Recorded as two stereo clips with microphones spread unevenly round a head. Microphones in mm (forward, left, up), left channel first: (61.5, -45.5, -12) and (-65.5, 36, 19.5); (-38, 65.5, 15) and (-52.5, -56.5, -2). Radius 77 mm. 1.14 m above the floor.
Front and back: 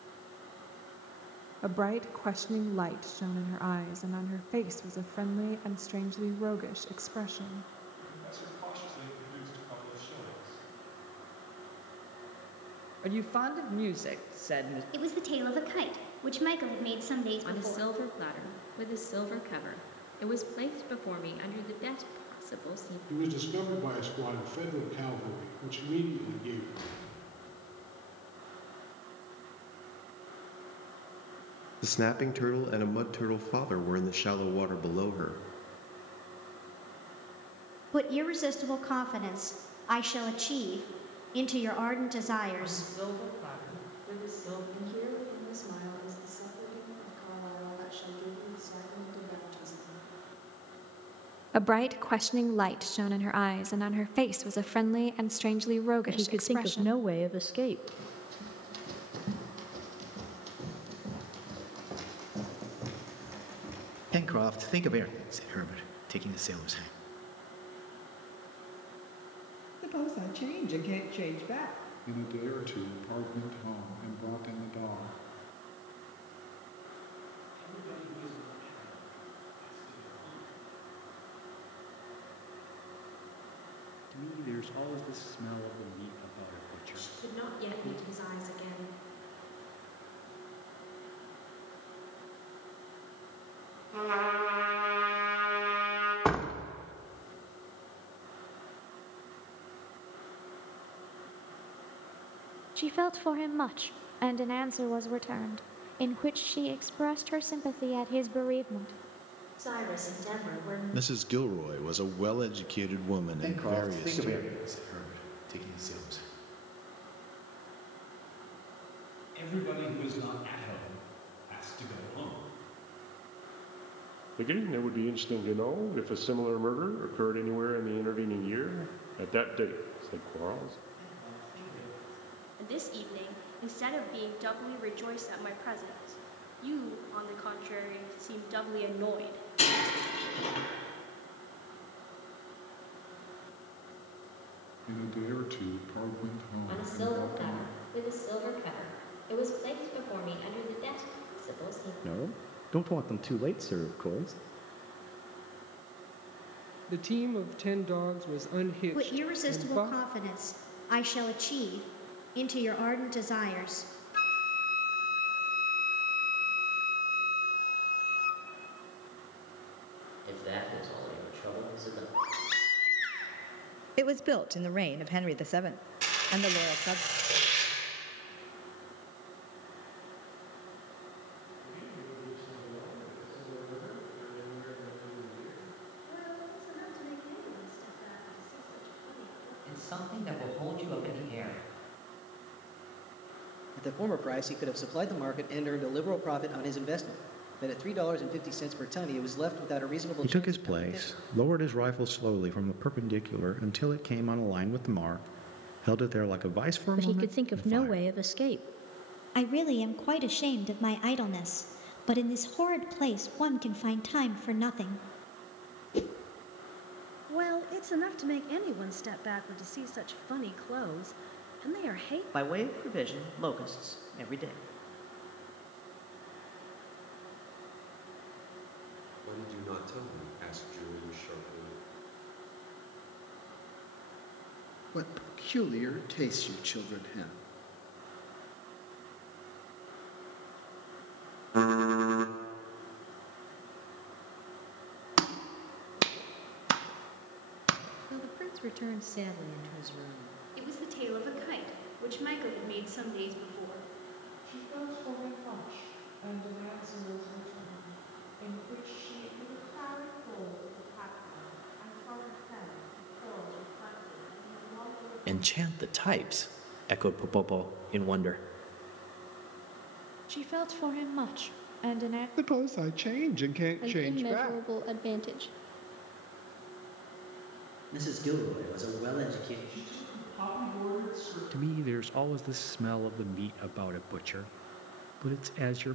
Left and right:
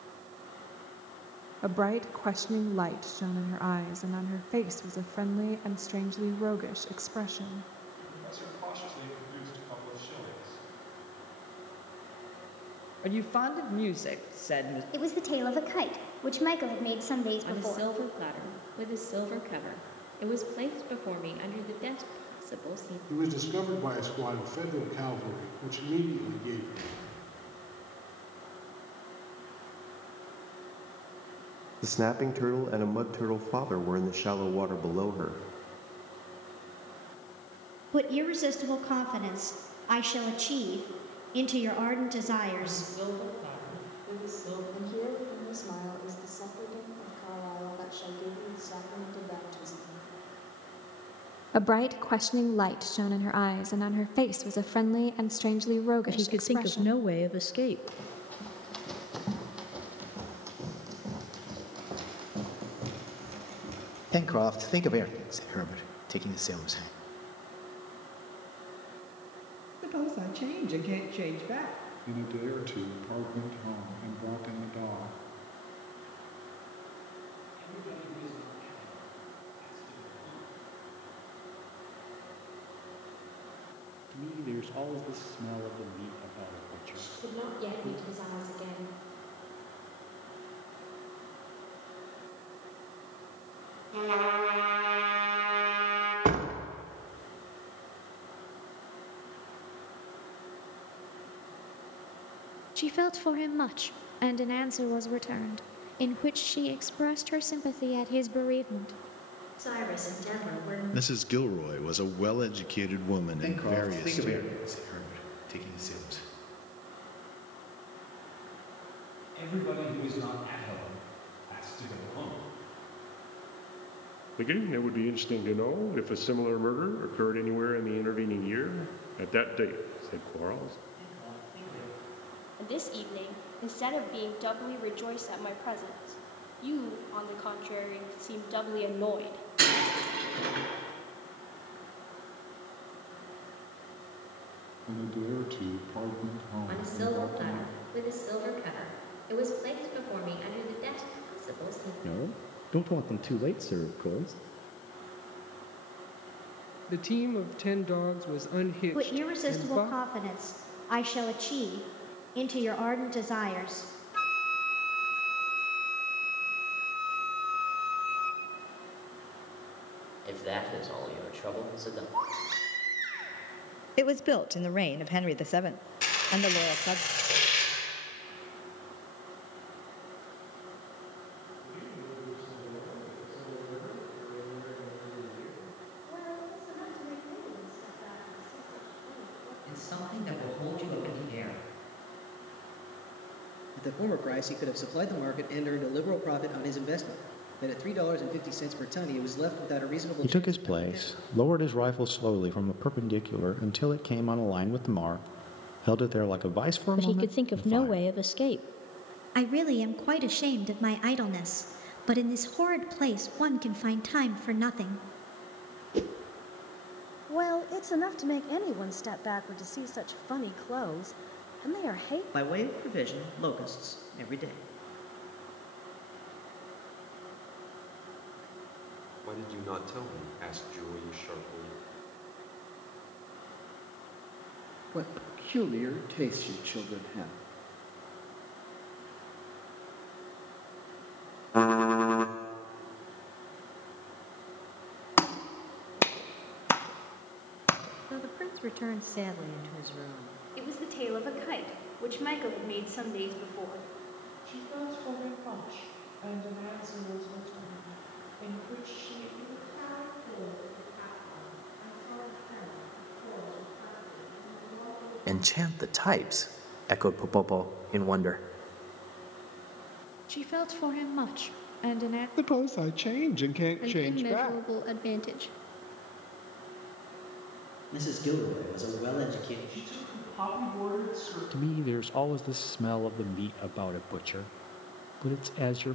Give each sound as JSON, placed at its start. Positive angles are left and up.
{"t": 1.6, "sound": "a woman speaking", "azimuth_deg": -135, "distance_m": 0.6}
{"t": 8.0, "sound": "a man speaking", "azimuth_deg": -155, "distance_m": 8.0}
{"t": 13.0, "sound": "a woman speaking", "azimuth_deg": 105, "distance_m": 1.2}
{"t": 14.9, "sound": "a woman speaking", "azimuth_deg": 150, "distance_m": 2.0}
{"t": 17.4, "sound": "a woman speaking", "azimuth_deg": -55, "distance_m": 2.0}
{"t": 23.1, "sound": "a man speaking", "azimuth_deg": -160, "distance_m": 4.0}
{"t": 26.8, "sound": "an explosion", "azimuth_deg": -95, "distance_m": 3.5}
{"t": 31.8, "sound": "a man speaking", "azimuth_deg": -30, "distance_m": 1.0}
{"t": 37.9, "sound": "a woman speaking", "azimuth_deg": -125, "distance_m": 1.9}
{"t": 42.6, "sound": "a woman speaking", "azimuth_deg": -130, "distance_m": 5.0}
{"t": 44.7, "sound": "a woman speaking", "azimuth_deg": 145, "distance_m": 3.5}
{"t": 51.5, "sound": "a woman speaking", "azimuth_deg": 40, "distance_m": 0.7}
{"t": 56.1, "sound": "a woman speaking", "azimuth_deg": 60, "distance_m": 0.6}
{"t": 57.9, "sound": "running footsteps", "azimuth_deg": 150, "distance_m": 3.0}
{"t": 64.1, "sound": "a man speaking", "azimuth_deg": 145, "distance_m": 1.1}
{"t": 69.8, "sound": "a woman speaking", "azimuth_deg": -70, "distance_m": 2.0}
{"t": 72.1, "sound": "a man speaking", "azimuth_deg": -65, "distance_m": 3.0}
{"t": 77.6, "sound": "a man speaking", "azimuth_deg": 100, "distance_m": 9.5}
{"t": 84.1, "sound": "a man speaking", "azimuth_deg": -45, "distance_m": 1.9}
{"t": 87.0, "sound": "a woman speaking", "azimuth_deg": -35, "distance_m": 4.5}
{"t": 93.9, "sound": "a trumpet", "azimuth_deg": -140, "distance_m": 4.5}
{"t": 96.2, "sound": "a door slam", "azimuth_deg": -120, "distance_m": 2.0}
{"t": 102.8, "sound": "a woman speaking", "azimuth_deg": 60, "distance_m": 0.6}
{"t": 109.6, "sound": "a woman speaking", "azimuth_deg": 80, "distance_m": 5.5}
{"t": 110.9, "sound": "a man speaking", "azimuth_deg": 90, "distance_m": 0.7}
{"t": 113.4, "sound": "a man speaking", "azimuth_deg": 80, "distance_m": 3.0}
{"t": 119.3, "sound": "a man speaking", "azimuth_deg": 15, "distance_m": 6.5}
{"t": 124.4, "sound": "a man speaking", "azimuth_deg": 85, "distance_m": 1.4}
{"t": 131.0, "sound": "a man speaking", "azimuth_deg": 155, "distance_m": 8.0}
{"t": 132.6, "sound": "a woman speaking", "azimuth_deg": 130, "distance_m": 2.5}
{"t": 139.6, "sound": "breaking glass", "azimuth_deg": -85, "distance_m": 4.0}
{"t": 144.9, "sound": "a man speaking", "azimuth_deg": -40, "distance_m": 2.5}
{"t": 146.7, "sound": "a woman speaking", "azimuth_deg": -85, "distance_m": 5.5}
{"t": 152.0, "sound": "a man speaking", "azimuth_deg": 50, "distance_m": 0.9}
{"t": 156.9, "sound": "a woman speaking", "azimuth_deg": 95, "distance_m": 1.2}
{"t": 158.9, "sound": "a woman speaking", "azimuth_deg": -5, "distance_m": 2.0}
{"t": 164.1, "sound": "a flute", "azimuth_deg": -5, "distance_m": 1.3}
{"t": 170.2, "sound": "a man speaking", "azimuth_deg": 170, "distance_m": 5.5}
{"t": 172.1, "sound": "a baby crying", "azimuth_deg": -30, "distance_m": 1.6}
{"t": 174.0, "sound": "a woman speaking", "azimuth_deg": 110, "distance_m": 0.5}
{"t": 176.0, "sound": "tearing paper", "azimuth_deg": 100, "distance_m": 4.0}
{"t": 181.6, "sound": "a man speaking", "azimuth_deg": 30, "distance_m": 7.0}
{"t": 186.1, "sound": "a woman speaking", "azimuth_deg": 5, "distance_m": 5.5}
{"t": 189.7, "sound": "a man speaking", "azimuth_deg": 65, "distance_m": 5.5}
{"t": 193.8, "sound": "a man speaking", "azimuth_deg": 55, "distance_m": 1.8}
{"t": 200.2, "sound": "a man speaking", "azimuth_deg": 130, "distance_m": 0.8}
{"t": 207.0, "sound": "a woman speaking", "azimuth_deg": 125, "distance_m": 0.5}
{"t": 209.3, "sound": "a woman speaking", "azimuth_deg": -85, "distance_m": 1.0}
{"t": 215.9, "sound": "a whoosh", "azimuth_deg": -75, "distance_m": 0.6}
{"t": 217.3, "sound": "a woman speaking", "azimuth_deg": 145, "distance_m": 0.9}
{"t": 222.3, "sound": "a man speaking", "azimuth_deg": 65, "distance_m": 1.3}
{"t": 229.3, "sound": "a man speaking", "azimuth_deg": 180, "distance_m": 4.0}
{"t": 234.9, "sound": "a man speaking", "azimuth_deg": -20, "distance_m": 1.6}
{"t": 241.5, "sound": "typing on a keyboard", "azimuth_deg": 165, "distance_m": 1.3}
{"t": 245.2, "sound": "a clap", "azimuth_deg": 155, "distance_m": 1.0}
{"t": 248.1, "sound": "a woman speaking", "azimuth_deg": -170, "distance_m": 1.9}
{"t": 250.6, "sound": "a woman speaking", "azimuth_deg": 160, "distance_m": 3.5}
{"t": 254.4, "sound": "a woman speaking", "azimuth_deg": -160, "distance_m": 5.5}
{"t": 259.4, "sound": "a woman speaking", "azimuth_deg": 50, "distance_m": 9.0}
{"t": 265.3, "sound": "a man speaking", "azimuth_deg": -165, "distance_m": 0.9}
{"t": 270.3, "sound": "a woman speaking", "azimuth_deg": 100, "distance_m": 1.2}
{"t": 272.4, "sound": "a woman speaking", "azimuth_deg": 110, "distance_m": 0.9}
{"t": 273.8, "sound": "a woman speaking", "azimuth_deg": 85, "distance_m": 0.9}
{"t": 277.9, "sound": "a man speaking", "azimuth_deg": 110, "distance_m": 3.0}
{"t": 279.7, "sound": "a woman speaking", "azimuth_deg": -170, "distance_m": 8.0}
{"t": 281.5, "sound": "a man speaking", "azimuth_deg": 135, "distance_m": 0.7}